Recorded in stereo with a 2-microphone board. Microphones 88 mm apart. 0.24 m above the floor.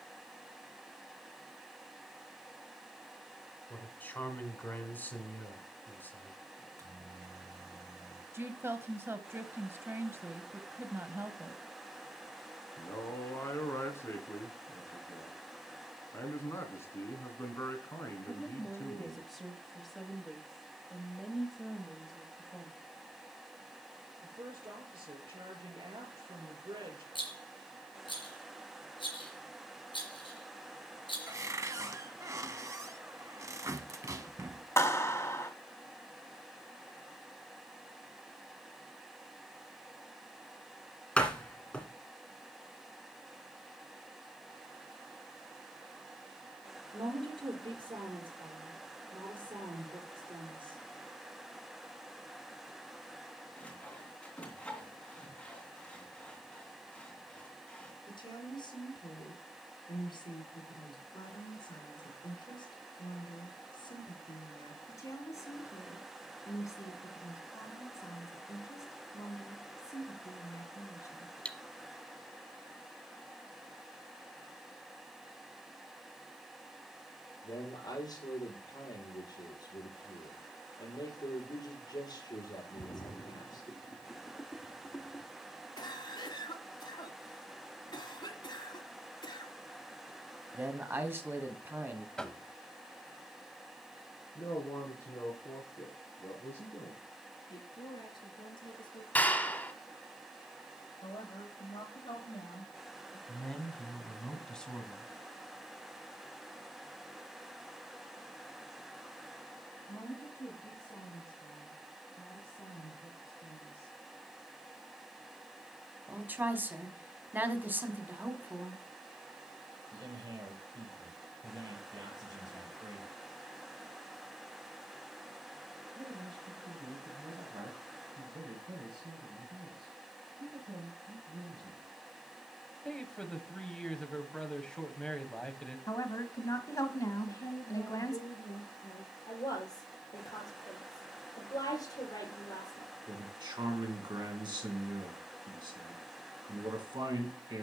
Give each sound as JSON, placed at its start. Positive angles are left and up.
{"t": 3.7, "sound": "a man speaking", "side_deg": 25, "distance_m": 1.4}
{"t": 6.6, "sound": "a microwave", "side_deg": -45, "distance_m": 1.3}
{"t": 8.3, "sound": "a woman speaking", "side_deg": -30, "distance_m": 1.0}
{"t": 12.8, "sound": "a man speaking", "side_deg": 30, "distance_m": 2.5}
{"t": 18.3, "sound": "a woman speaking", "side_deg": 0, "distance_m": 1.2}
{"t": 24.2, "sound": "a woman speaking", "side_deg": -70, "distance_m": 4.0}
{"t": 27.1, "sound": "a rattle", "side_deg": 75, "distance_m": 4.0}
{"t": 31.3, "sound": "a cupboard door", "side_deg": -35, "distance_m": 0.6}
{"t": 34.8, "sound": "a clap", "side_deg": 35, "distance_m": 1.2}
{"t": 41.2, "sound": "a door slam", "side_deg": 15, "distance_m": 2.0}
{"t": 46.9, "sound": "a woman speaking", "side_deg": -65, "distance_m": 5.5}
{"t": 53.6, "sound": "sawing", "side_deg": 15, "distance_m": 3.0}
{"t": 58.1, "sound": "a woman speaking", "side_deg": 65, "distance_m": 3.5}
{"t": 64.9, "sound": "a woman speaking", "side_deg": 40, "distance_m": 3.0}
{"t": 71.5, "sound": "cutlery clinking", "side_deg": 10, "distance_m": 0.8}
{"t": 77.4, "sound": "a man speaking", "side_deg": 50, "distance_m": 5.0}
{"t": 82.8, "sound": "a splash", "side_deg": 25, "distance_m": 0.9}
{"t": 85.8, "sound": "a cough", "side_deg": 60, "distance_m": 2.0}
{"t": 90.5, "sound": "a man speaking", "side_deg": -25, "distance_m": 1.6}
{"t": 92.2, "sound": "knocking", "side_deg": 10, "distance_m": 1.0}
{"t": 94.3, "sound": "a man speaking", "side_deg": 40, "distance_m": 3.0}
{"t": 97.5, "sound": "a woman speaking", "side_deg": 65, "distance_m": 3.5}
{"t": 99.2, "sound": "a clap", "side_deg": 20, "distance_m": 1.4}
{"t": 101.0, "sound": "a woman speaking", "side_deg": 65, "distance_m": 6.0}
{"t": 103.3, "sound": "a man speaking", "side_deg": 10, "distance_m": 1.8}
{"t": 109.9, "sound": "a woman speaking", "side_deg": 35, "distance_m": 2.5}
{"t": 116.1, "sound": "a woman speaking", "side_deg": -20, "distance_m": 1.5}
{"t": 119.9, "sound": "a man speaking", "side_deg": -55, "distance_m": 4.5}
{"t": 126.0, "sound": "a man speaking", "side_deg": -70, "distance_m": 4.5}
{"t": 132.8, "sound": "a man speaking", "side_deg": 10, "distance_m": 1.3}
{"t": 135.9, "sound": "a woman speaking", "side_deg": 40, "distance_m": 1.4}
{"t": 137.2, "sound": "a woman speaking", "side_deg": 50, "distance_m": 4.5}
{"t": 139.3, "sound": "a woman speaking", "side_deg": 45, "distance_m": 4.5}
{"t": 143.1, "sound": "a man speaking", "side_deg": -55, "distance_m": 3.0}